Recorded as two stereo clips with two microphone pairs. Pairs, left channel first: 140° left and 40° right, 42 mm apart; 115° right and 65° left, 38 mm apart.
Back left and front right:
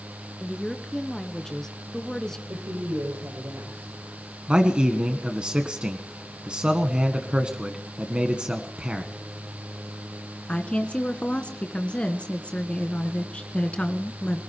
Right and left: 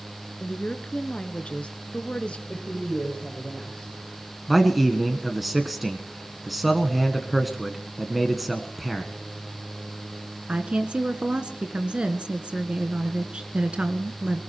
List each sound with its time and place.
0.4 s a woman speaking: 150° right, 1.3 m
2.5 s a man speaking: 50° right, 6.5 m
4.5 s a man speaking: 15° right, 1.3 m
10.5 s a woman speaking: 95° left, 1.4 m